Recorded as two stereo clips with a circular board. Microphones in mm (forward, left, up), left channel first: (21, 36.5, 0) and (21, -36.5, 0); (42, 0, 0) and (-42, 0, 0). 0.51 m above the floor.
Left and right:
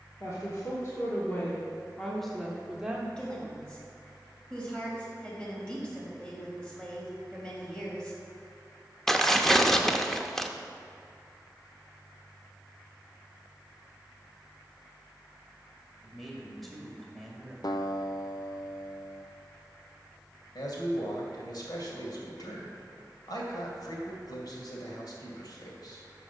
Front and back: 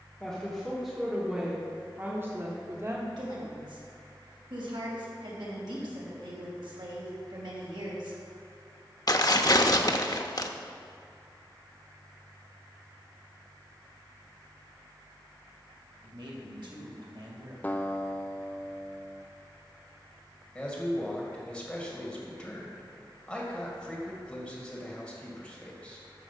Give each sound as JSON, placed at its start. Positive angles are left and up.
{"t": 0.2, "sound": "a woman speaking", "azimuth_deg": 80, "distance_m": 1.9}
{"t": 3.2, "sound": "a woman speaking", "azimuth_deg": 165, "distance_m": 3.0}
{"t": 9.1, "sound": "tearing paper", "azimuth_deg": 5, "distance_m": 0.7}
{"t": 16.0, "sound": "a man speaking", "azimuth_deg": 180, "distance_m": 2.0}
{"t": 17.6, "sound": "a guitar", "azimuth_deg": 70, "distance_m": 0.6}
{"t": 20.6, "sound": "a man speaking", "azimuth_deg": 75, "distance_m": 2.0}